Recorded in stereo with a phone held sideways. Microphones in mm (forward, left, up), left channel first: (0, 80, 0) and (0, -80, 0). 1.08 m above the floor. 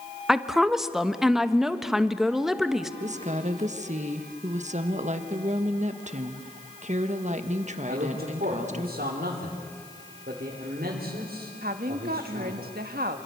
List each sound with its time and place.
0.3 s a woman speaking: centre (ahead or behind), 1.0 m
3.0 s a woman speaking: 50° right (ahead or behind), 1.5 m
7.9 s a man speaking: 75° right (ahead or behind), 3 m
11.6 s a woman speaking: 75° right (ahead or behind), 1.8 m